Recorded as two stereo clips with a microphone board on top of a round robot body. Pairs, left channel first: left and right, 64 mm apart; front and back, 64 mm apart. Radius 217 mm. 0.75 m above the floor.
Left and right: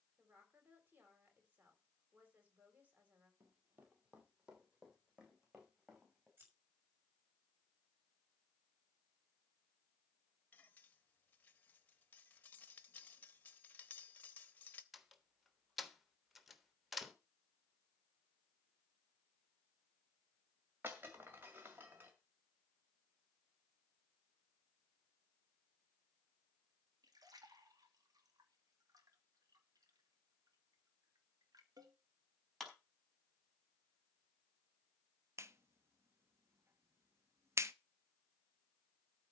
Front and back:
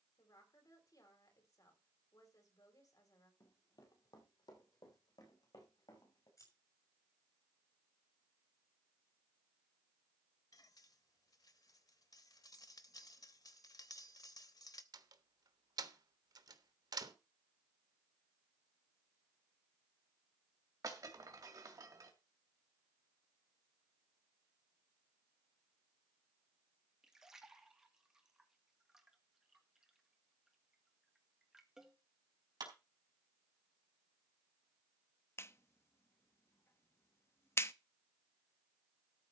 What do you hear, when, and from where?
0.2 s a woman speaking: 25° right, 5 m
3.4 s running footsteps: 40° right, 1.3 m; by 6.3 s 10° right, 5 m
6.4 s scissors: 35° right, 6 m
10.5 s cutlery clinking: 25° left, 0.8 m
14.9 s a door slam: straight behind, 1.4 m
20.8 s breaking glass: 150° right, 2 m
27.0 s a splash: 100° right, 2.5 m
32.6 s a clap: straight behind, 4 m
35.4 s a clap: 45° right, 0.9 m